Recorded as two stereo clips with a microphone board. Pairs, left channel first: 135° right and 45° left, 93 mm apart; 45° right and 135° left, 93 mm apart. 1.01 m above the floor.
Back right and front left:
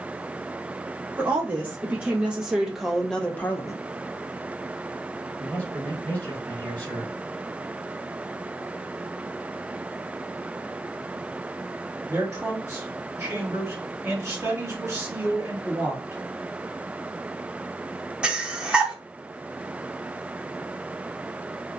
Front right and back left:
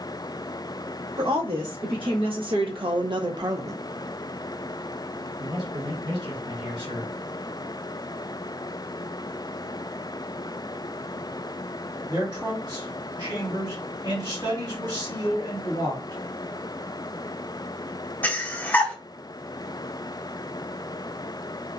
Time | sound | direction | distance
1.2 | a woman speaking | 115° left | 1.6 m
5.4 | a man speaking | 150° left | 1.8 m
12.1 | a man speaking | 100° left | 2 m
18.2 | breathing | 15° right | 0.6 m